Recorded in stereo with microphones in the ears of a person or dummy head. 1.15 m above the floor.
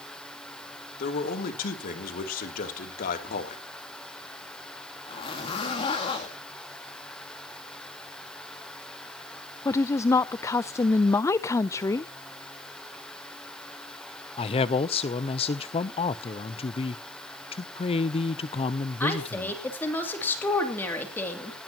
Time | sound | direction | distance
1.0 | a man speaking | 55° left (ahead or behind) | 3 m
5.1 | a zipper | 35° left (ahead or behind) | 2.5 m
9.7 | a woman speaking | 20° left (ahead or behind) | 0.5 m
14.4 | a man speaking | 35° left (ahead or behind) | 0.6 m
19.0 | a woman speaking | 10° left (ahead or behind) | 2.5 m